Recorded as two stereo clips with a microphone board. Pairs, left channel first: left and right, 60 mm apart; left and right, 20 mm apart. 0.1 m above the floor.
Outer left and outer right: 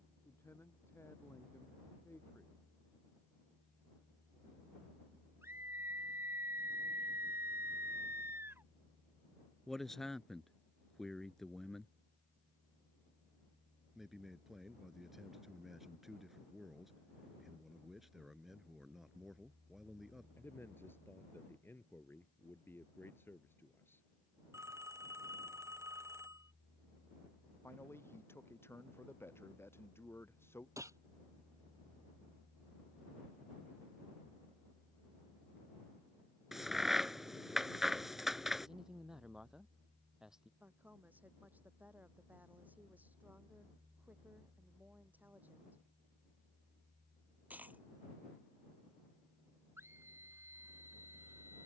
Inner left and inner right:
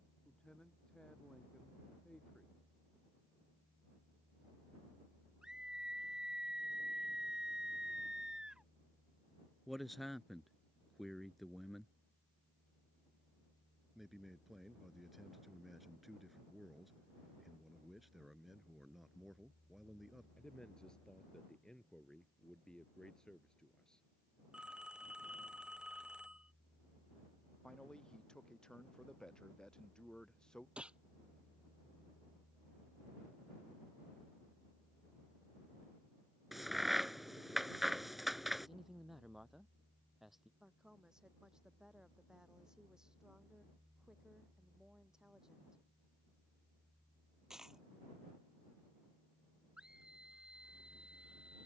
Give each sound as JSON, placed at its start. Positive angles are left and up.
{"t": 0.2, "sound": "a man speaking", "side_deg": 45}
{"t": 5.4, "sound": "a scream", "side_deg": -40}
{"t": 9.7, "sound": "a man speaking", "side_deg": 5}
{"t": 13.9, "sound": "a man speaking", "side_deg": -5}
{"t": 20.4, "sound": "a man speaking", "side_deg": 40}
{"t": 24.5, "sound": "a phone ringing", "side_deg": -50}
{"t": 27.6, "sound": "a man speaking", "side_deg": 40}
{"t": 30.8, "sound": "a gunshot", "side_deg": -70}
{"t": 36.5, "sound": "a crack", "side_deg": -5}
{"t": 38.6, "sound": "a man speaking", "side_deg": -15}
{"t": 40.6, "sound": "a woman speaking", "side_deg": -30}
{"t": 47.5, "sound": "a dropped coin", "side_deg": -30}
{"t": 49.8, "sound": "a scream", "side_deg": -45}